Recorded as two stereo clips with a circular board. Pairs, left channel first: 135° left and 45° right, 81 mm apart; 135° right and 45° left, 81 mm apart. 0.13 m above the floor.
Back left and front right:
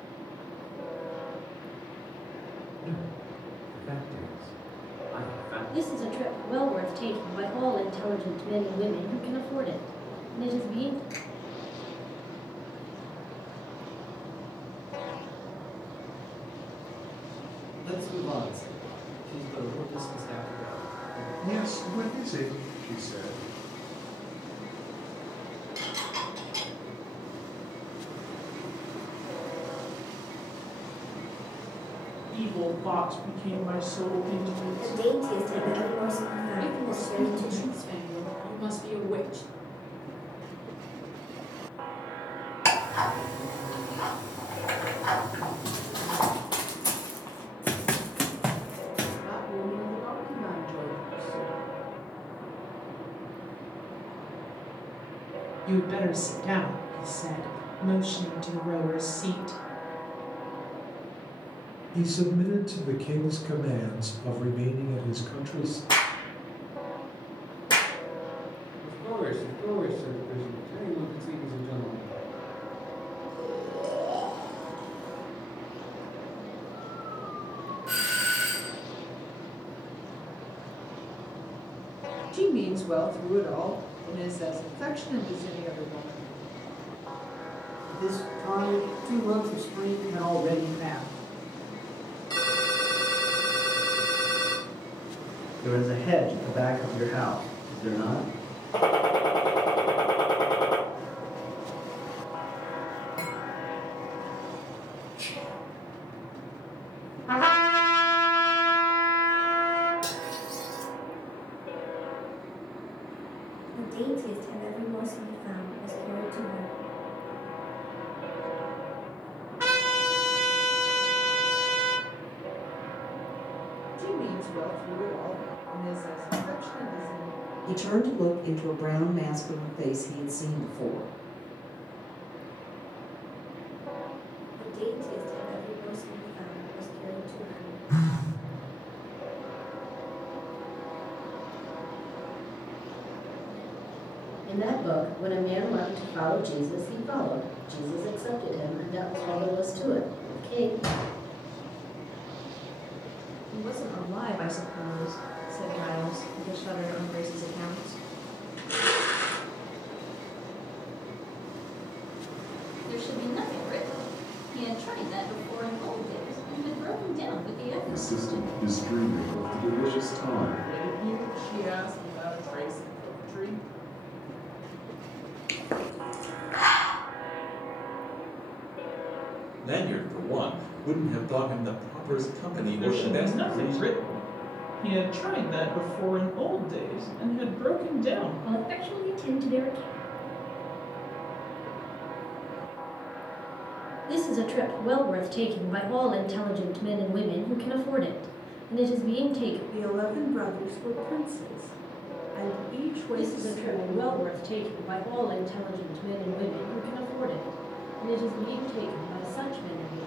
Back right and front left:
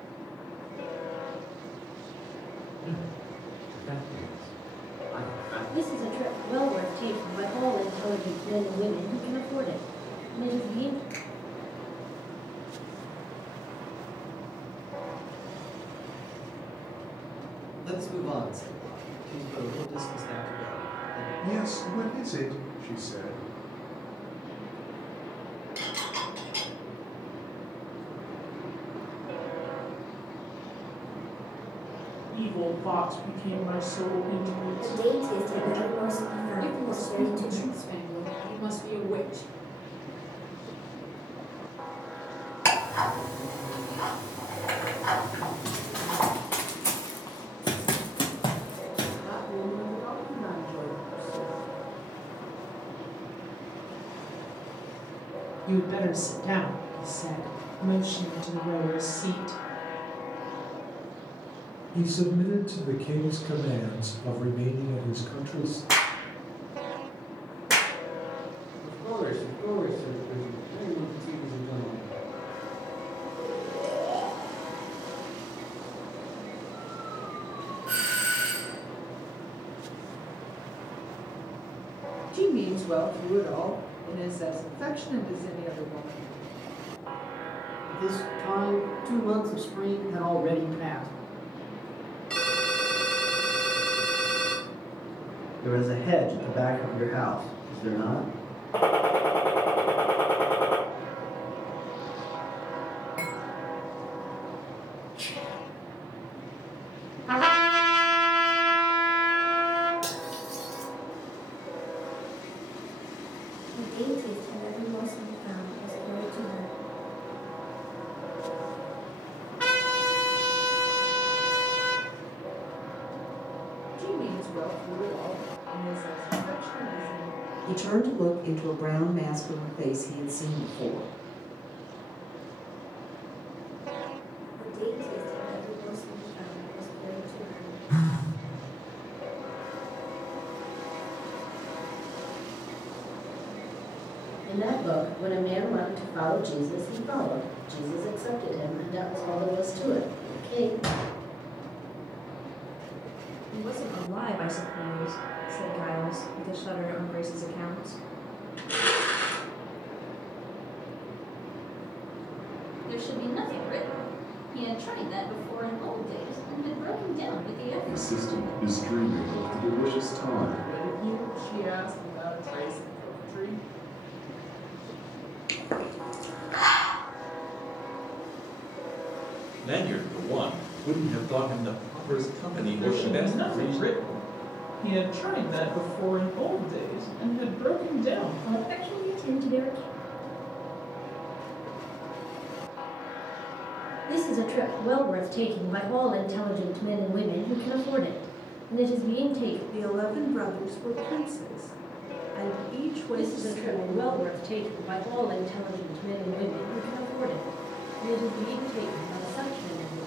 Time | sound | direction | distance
2.8 | a man speaking | 70° right | 1.8 m
5.7 | a woman speaking | 50° left | 1.3 m
11.1 | a finger snap | 165° left | 1.6 m
17.8 | a man speaking | 110° left | 1.1 m
21.4 | a man speaking | 110° right | 1.2 m
25.8 | dishes clattering | 15° right | 1.4 m
32.3 | a woman speaking | 115° right | 1.7 m
34.8 | a woman speaking | 140° right | 1.6 m
36.6 | a woman speaking | 135° right | 1.6 m
42.6 | ticking | 175° left | 1.8 m
45.6 | running footsteps | 145° left | 1.3 m
49.2 | a woman speaking | 165° right | 1.1 m
55.7 | a woman speaking | 145° right | 1.6 m
61.9 | a man speaking | 125° right | 1.2 m
65.9 | a crack | 130° left | 2 m
68.8 | a man speaking | 145° right | 1.5 m
73.3 | snoring | 45° right | 1.2 m
77.9 | a doorbell | 35° left | 1.6 m
82.3 | a woman speaking | 35° left | 1.1 m
87.9 | a man speaking | 65° right | 1.3 m
92.3 | a ringtone | 150° left | 0.9 m
95.6 | a man speaking | 155° right | 1.5 m
98.7 | a gunshot | 165° left | 0.9 m
103.2 | cutlery clinking | 110° left | 1.4 m
105.2 | whispering | 45° right | 1.9 m
107.3 | a trumpet | 130° left | 0.9 m
110.0 | cutlery clinking | 130° left | 1.6 m
113.8 | a woman speaking | 80° right | 1.9 m
119.6 | a trumpet | 75° right | 1.5 m
124.0 | a woman speaking | 5° right | 1.2 m
126.3 | a thud | 135° left | 1.5 m
127.7 | a woman speaking | 160° left | 1.8 m
134.6 | a woman speaking | 150° right | 1.4 m
137.9 | a phone buzzing | 175° left | 0.8 m
144.5 | a woman speaking | straight behind | 1.9 m
150.8 | a gunshot | 125° left | 1.7 m
153.5 | a woman speaking | 175° left | 1.2 m
158.6 | crushing | 175° left | 0.7 m
162.9 | a woman speaking | 145° right | 1.0 m
167.9 | a man speaking | 120° left | 1.9 m
170.6 | a woman speaking | 145° right | 1.2 m
175.5 | a pop | 170° right | 0.6 m
179.6 | a man speaking | 30° right | 1.5 m
182.8 | a woman speaking | 160° right | 1.8 m
188.4 | a woman speaking | 130° right | 1.4 m
194.1 | a woman speaking | 130° right | 1.2 m
199.7 | a woman speaking | 60° right | 1.1 m
203.1 | a woman speaking | 125° left | 1.8 m